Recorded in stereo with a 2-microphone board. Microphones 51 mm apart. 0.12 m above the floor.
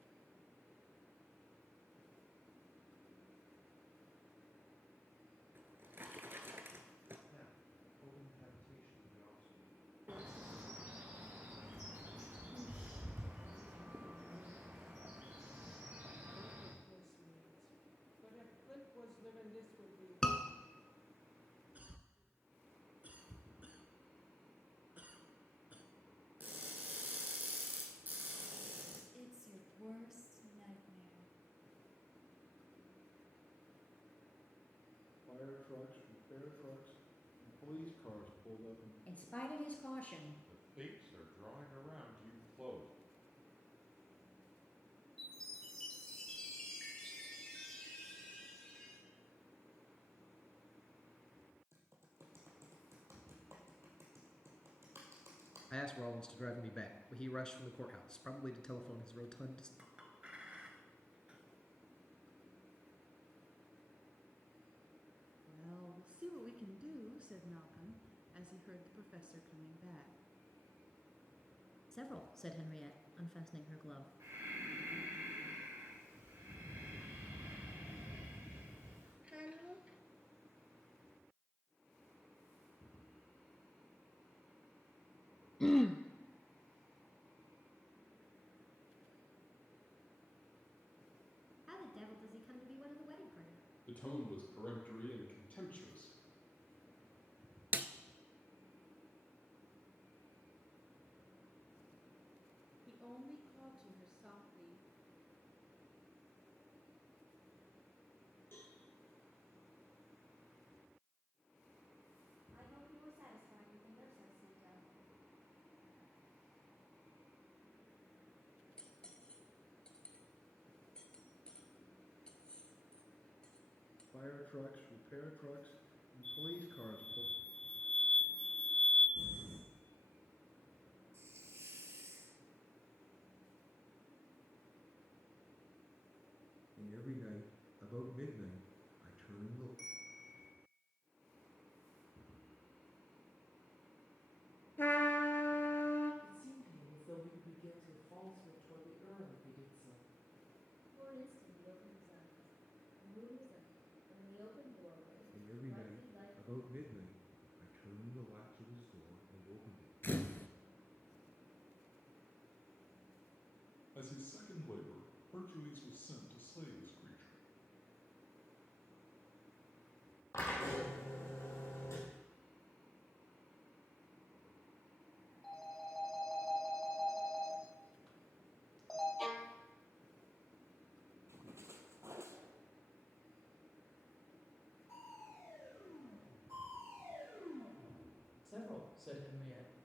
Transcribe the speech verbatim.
Fire trucks, repair trucks, and police cars pulled up and In spite of his caution, the pigs are drawing around you close. I asked Rollins to drive me back, but he rushed from the courthouse, probably to telephone his rotund. Well, we'll see what we can do, said Malcolm, as he heard the professor coming back. Several, said Henriette, unfastening her glove. How the devil does he come to be one of the wedding party? The tone was peremptory and contemptuous. He only called to her softly. I hope you were satisfied with the notes I sent out. Fire trucks, repair trucks, and police cars pulled. And every night, about midnight, I turn the... It seemed to him as though he could begin to falter toward the earl if he did so. For an instant, he opened his eyes. The moon was empty. In the open doorway, and every night, about midnight, I turned the latch of his door and opened it. As his second labor, Hercules was sent to slay this creature. Several, said Henriette,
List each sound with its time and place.
5.5 s a drawer: 45° right (ahead or behind), 1.2 m
7.3 s a man speaking: 35° left (ahead or behind), 3.5 m
10.1 s a bird: 40° right (ahead or behind), 2 m
16.9 s a woman speaking: 10° left (ahead or behind), 2.5 m
20.2 s a scream: 15° left (ahead or behind), 1.2 m
21.8 s a cough: 30° right (ahead or behind), 1.2 m
26.4 s crushing: 40° right (ahead or behind), 3 m
29.1 s a woman speaking: 15° right (ahead or behind), 2.5 m
35.3 s a man speaking: 35° left (ahead or behind), 3 m
39.1 s a woman speaking: 25° left (ahead or behind), 2.0 m
40.5 s a man speaking: 20° right (ahead or behind), 2.5 m
45.2 s a chime: 20° left (ahead or behind), 3.5 m
51.7 s typing on a keyboard: 60° right (ahead or behind), 2.5 m
55.7 s a man speaking: 15° left (ahead or behind), 1.1 m
59.8 s a clink: 20° right (ahead or behind), 1.3 m
65.5 s a woman speaking: 20° right (ahead or behind), 1.1 m
71.9 s a woman speaking: 15° left (ahead or behind), 1.1 m
74.2 s breathing: 85° right, 4 m
79.2 s a child speaking: 25° right (ahead or behind), 1.1 m
85.6 s throat clearing: 10° left (ahead or behind), 0.8 m
91.7 s a woman speaking: 10° right (ahead or behind), 1.7 m
93.9 s a man speaking: 30° left (ahead or behind), 3.5 m
97.7 s a snare drum: 40° right (ahead or behind), 0.6 m
102.9 s a woman speaking: 15° right (ahead or behind), 2.0 m
108.5 s a cowbell: 50° left (ahead or behind), 3.5 m
112.5 s a woman speaking: 55° right (ahead or behind), 6 m
118.8 s cutlery clinking: 15° left (ahead or behind), 1.1 m
124.1 s a man speaking: 30° left (ahead or behind), 1.7 m
126.2 s an explosion: 40° left (ahead or behind), 1.5 m
129.2 s crumpling: 55° left (ahead or behind), 3.5 m
131.1 s a hiss: 60° right (ahead or behind), 0.7 m
136.8 s a man speaking: 20° right (ahead or behind), 1.6 m
139.8 s a bell: centre (ahead or behind), 1.0 m
144.8 s a trumpet: 45° left (ahead or behind), 1.0 m
146.2 s a woman speaking: 30° left (ahead or behind), 3.5 m
151.0 s a woman speaking: 60° right (ahead or behind), 3.5 m
155.3 s a man speaking: 40° right (ahead or behind), 1.3 m
160.0 s a camera shutter: 45° left (ahead or behind), 0.8 m
163.9 s a man speaking: 45° left (ahead or behind), 3 m
170.3 s a drill: 70° left (ahead or behind), 3 m
175.4 s a phone ringing: 10° left (ahead or behind), 3 m
179.2 s a violin: 5° left (ahead or behind), 1.1 m
181.3 s a splash: 60° right (ahead or behind), 0.9 m
184.9 s crushing: 65° left (ahead or behind), 2.5 m
186.5 s crushing: 75° right (ahead or behind), 6 m
188.4 s a woman speaking: centre (ahead or behind), 4.5 m